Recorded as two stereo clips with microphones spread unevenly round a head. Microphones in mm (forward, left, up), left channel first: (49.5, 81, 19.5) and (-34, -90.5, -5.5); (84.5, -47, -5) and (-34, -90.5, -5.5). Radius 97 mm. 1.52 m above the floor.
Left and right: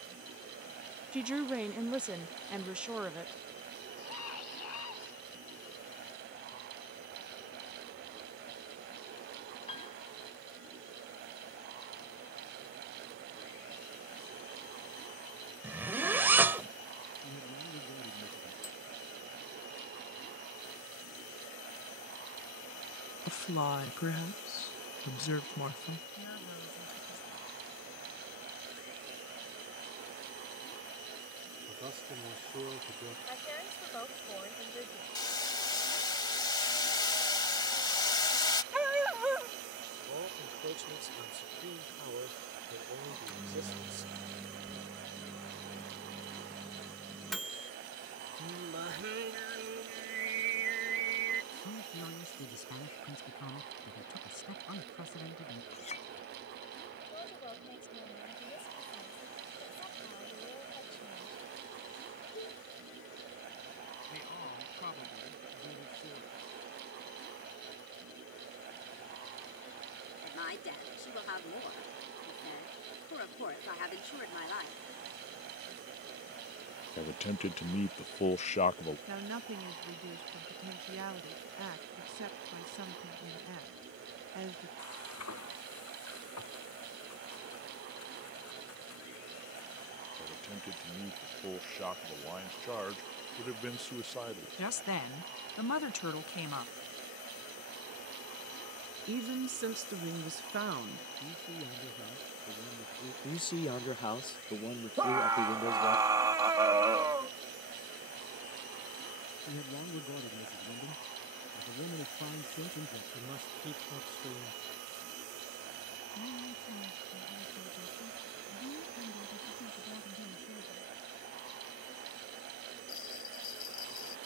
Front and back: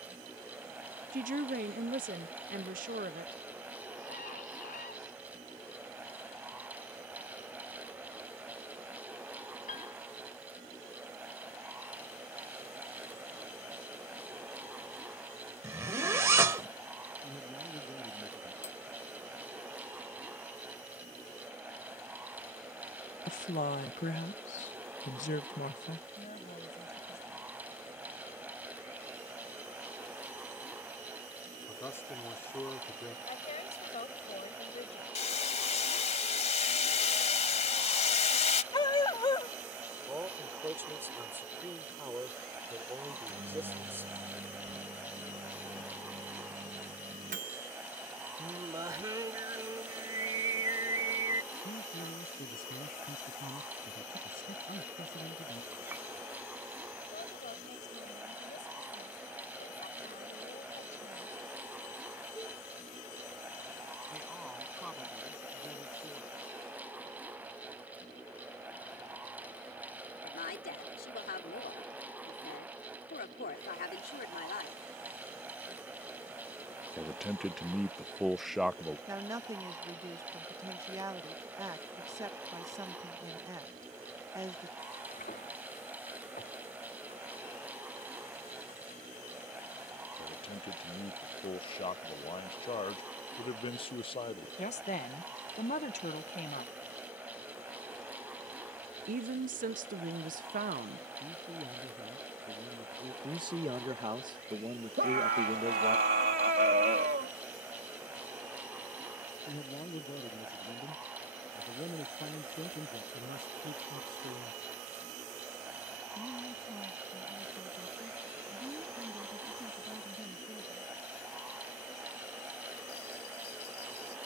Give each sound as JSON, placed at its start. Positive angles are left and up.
{"t": 1.1, "sound": "a woman speaking", "azimuth_deg": 160}
{"t": 4.0, "sound": "a scream", "azimuth_deg": 75}
{"t": 9.7, "sound": "a piano", "azimuth_deg": 5}
{"t": 15.6, "sound": "a zipper", "azimuth_deg": 160}
{"t": 17.2, "sound": "a man speaking", "azimuth_deg": 95}
{"t": 18.6, "sound": "tapping", "azimuth_deg": -10}
{"t": 23.2, "sound": "a woman speaking", "azimuth_deg": 60}
{"t": 26.1, "sound": "a woman speaking", "azimuth_deg": 80}
{"t": 31.7, "sound": "a man speaking", "azimuth_deg": -50}
{"t": 33.3, "sound": "a woman speaking", "azimuth_deg": -15}
{"t": 35.1, "sound": "hammering", "azimuth_deg": 0}
{"t": 38.7, "sound": "a dog barking", "azimuth_deg": -25}
{"t": 40.1, "sound": "a man speaking", "azimuth_deg": -85}
{"t": 43.1, "sound": "a microwave", "azimuth_deg": 150}
{"t": 48.4, "sound": "singing", "azimuth_deg": -110}
{"t": 51.5, "sound": "a man speaking", "azimuth_deg": 60}
{"t": 55.7, "sound": "a clink", "azimuth_deg": 120}
{"t": 57.1, "sound": "a woman speaking", "azimuth_deg": 0}
{"t": 62.4, "sound": "a cowbell", "azimuth_deg": 100}
{"t": 64.1, "sound": "a man speaking", "azimuth_deg": 110}
{"t": 70.2, "sound": "a woman speaking", "azimuth_deg": 35}
{"t": 77.0, "sound": "a man speaking", "azimuth_deg": 110}
{"t": 79.1, "sound": "a woman speaking", "azimuth_deg": -95}
{"t": 84.8, "sound": "frying", "azimuth_deg": 75}
{"t": 90.2, "sound": "a man speaking", "azimuth_deg": -20}
{"t": 94.6, "sound": "a woman speaking", "azimuth_deg": 75}
{"t": 99.1, "sound": "a woman speaking", "azimuth_deg": -155}
{"t": 101.2, "sound": "a man speaking", "azimuth_deg": 130}
{"t": 103.2, "sound": "a man speaking", "azimuth_deg": 130}
{"t": 105.0, "sound": "a scream", "azimuth_deg": 170}
{"t": 109.5, "sound": "a man speaking", "azimuth_deg": 85}
{"t": 113.1, "sound": "a man speaking", "azimuth_deg": 175}
{"t": 116.2, "sound": "a woman speaking", "azimuth_deg": 100}
{"t": 122.9, "sound": "a bell", "azimuth_deg": 80}